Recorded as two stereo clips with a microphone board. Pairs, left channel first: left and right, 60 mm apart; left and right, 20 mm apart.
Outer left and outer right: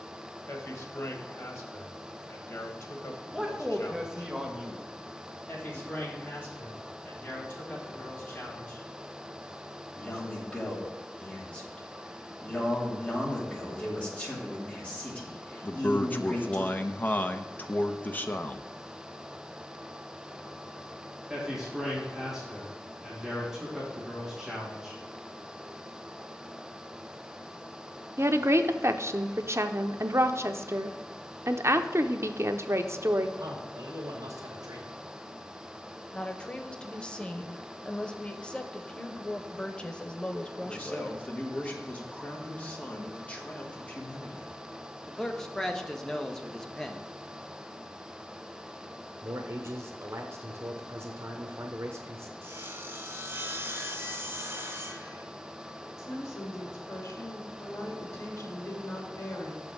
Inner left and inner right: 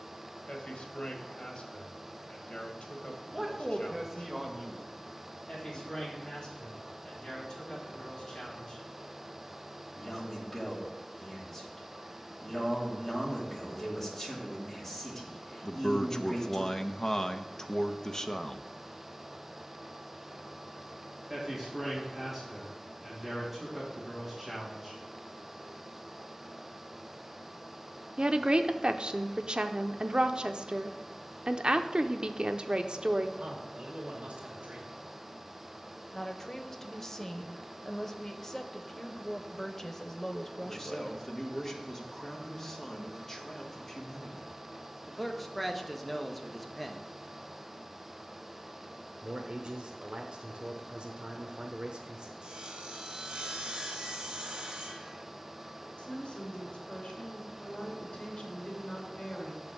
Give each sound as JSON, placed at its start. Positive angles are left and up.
{"t": 0.5, "sound": "a man speaking", "side_deg": 60, "distance_m": 1.4}
{"t": 3.3, "sound": "a man speaking", "side_deg": -10, "distance_m": 1.3}
{"t": 5.5, "sound": "a man speaking", "side_deg": 45, "distance_m": 3.0}
{"t": 9.9, "sound": "a man speaking", "side_deg": 25, "distance_m": 2.5}
{"t": 15.6, "sound": "a man speaking", "side_deg": 30, "distance_m": 0.6}
{"t": 21.3, "sound": "a man speaking", "side_deg": -5, "distance_m": 2.5}
{"t": 28.2, "sound": "a woman speaking", "side_deg": -50, "distance_m": 0.6}
{"t": 33.4, "sound": "a man speaking", "side_deg": -85, "distance_m": 1.5}
{"t": 36.1, "sound": "a woman speaking", "side_deg": 15, "distance_m": 0.7}
{"t": 40.6, "sound": "a man speaking", "side_deg": 25, "distance_m": 1.4}
{"t": 45.1, "sound": "a man speaking", "side_deg": 10, "distance_m": 0.9}
{"t": 49.2, "sound": "a man speaking", "side_deg": -50, "distance_m": 0.8}
{"t": 52.4, "sound": "sawing", "side_deg": -45, "distance_m": 1.4}
{"t": 56.0, "sound": "a woman speaking", "side_deg": 80, "distance_m": 3.0}